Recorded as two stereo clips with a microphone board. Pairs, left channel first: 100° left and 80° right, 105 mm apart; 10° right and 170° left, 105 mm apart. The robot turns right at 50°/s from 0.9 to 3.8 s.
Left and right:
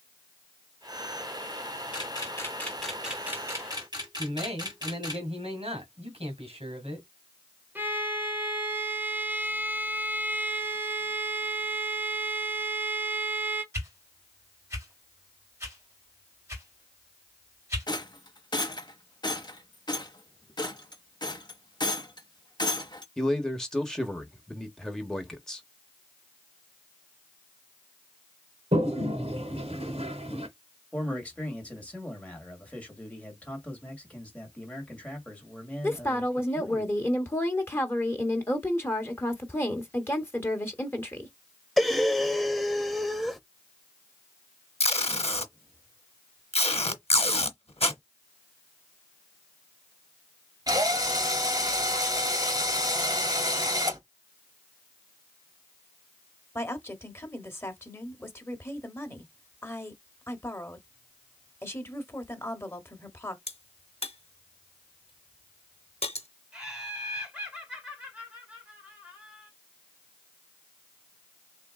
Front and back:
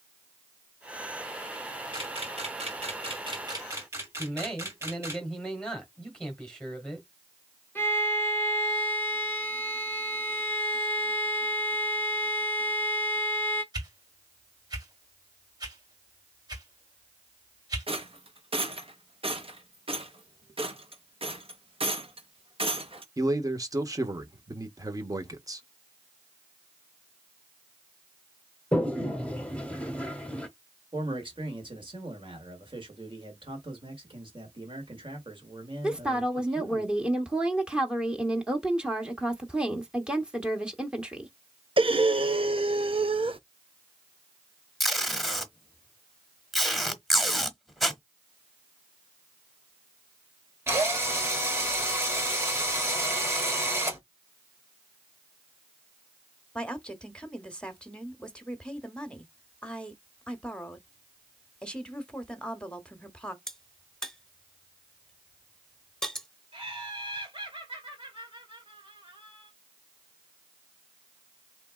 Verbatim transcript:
He may, and then again, he may not. You can't be sure of it. He lay there still shivering beneath heavy blankets. Former experience in a similar matter of official duty had taught those Mexicans that the American trappers were men. This battle was noteworthy in employing the cavalry in an open charge across the plains against the Dervish infantry. My object in coming this afternoon was to repay the money I... I borrowed, and she drew forth an envelope from her pocket.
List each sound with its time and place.
1.9 s a camera shutter: 140° left, 2.5 m; by 5.2 s 125° right, 2.5 m
4.2 s a man speaking: 95° right, 2 m
7.8 s a violin: 45° right, 0.9 m
13.7 s a whoosh: 145° right, 3 m
17.9 s a rattle: 145° left, 0.8 m
23.2 s a man speaking: straight behind, 0.8 m
28.7 s a toilet flushing: 90° right, 1.1 m
30.9 s a man speaking: 175° left, 1.9 m
35.8 s a woman speaking: 100° left, 1.1 m
41.8 s breathing: 170° right, 0.5 m
44.8 s tape being pulled: 80° left, 1.0 m
50.7 s a drill: 130° right, 1.7 m
56.5 s a woman speaking: 60° left, 1.1 m
63.5 s a crack: 75° left, 0.9 m
66.5 s laughter: 160° right, 2.5 m